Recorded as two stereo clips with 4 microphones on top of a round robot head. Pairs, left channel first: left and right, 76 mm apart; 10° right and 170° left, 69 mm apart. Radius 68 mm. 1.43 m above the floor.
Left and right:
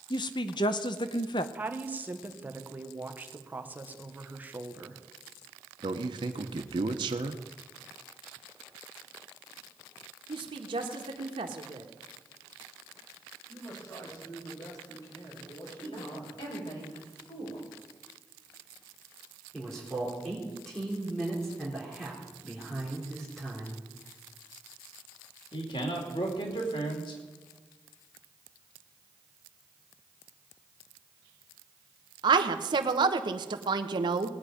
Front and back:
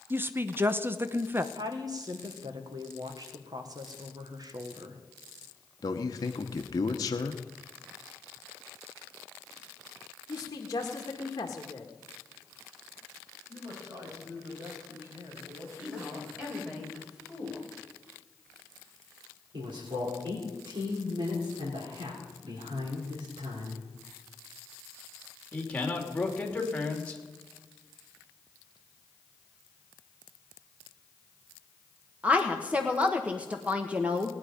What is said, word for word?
You speak just as the confessor. Patty sympathetically watched the process over her shoulder. Don't you think we could do it, sir? You speak just as the confessor did. You must try to do the best you can. What you know, everything is fool. It was full eighteen minutes and a half behind his time. He cannot brook interference. I have several other things to find, you know.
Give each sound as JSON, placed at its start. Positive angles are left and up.
{"t": 0.1, "sound": "a woman speaking", "azimuth_deg": 110, "distance_m": 0.7}
{"t": 1.6, "sound": "a woman speaking", "azimuth_deg": -160, "distance_m": 1.5}
{"t": 5.8, "sound": "a man speaking", "azimuth_deg": -55, "distance_m": 1.0}
{"t": 10.3, "sound": "a woman speaking", "azimuth_deg": -65, "distance_m": 1.4}
{"t": 13.5, "sound": "a man speaking", "azimuth_deg": 130, "distance_m": 8.5}
{"t": 15.8, "sound": "a woman speaking", "azimuth_deg": 95, "distance_m": 5.5}
{"t": 19.5, "sound": "a man speaking", "azimuth_deg": 175, "distance_m": 3.5}
{"t": 25.5, "sound": "a man speaking", "azimuth_deg": 60, "distance_m": 3.0}
{"t": 32.2, "sound": "a woman speaking", "azimuth_deg": -115, "distance_m": 1.2}